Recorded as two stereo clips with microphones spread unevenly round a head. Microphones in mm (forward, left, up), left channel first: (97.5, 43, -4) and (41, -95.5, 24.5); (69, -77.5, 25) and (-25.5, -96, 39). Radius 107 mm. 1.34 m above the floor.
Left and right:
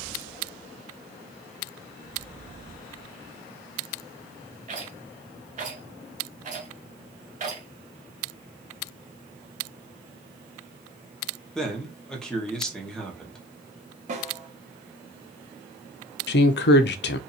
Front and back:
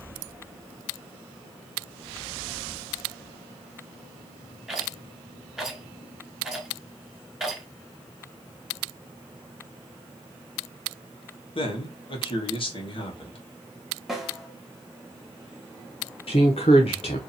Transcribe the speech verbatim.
Then, a curious thing happened. She encouraged him.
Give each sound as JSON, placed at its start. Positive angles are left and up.
{"t": 4.7, "sound": "a rattle", "azimuth_deg": -85, "distance_m": 2.0}
{"t": 11.6, "sound": "a man speaking", "azimuth_deg": -15, "distance_m": 1.4}
{"t": 14.1, "sound": "a snare drum", "azimuth_deg": -85, "distance_m": 1.2}
{"t": 16.3, "sound": "a man speaking", "azimuth_deg": 65, "distance_m": 0.5}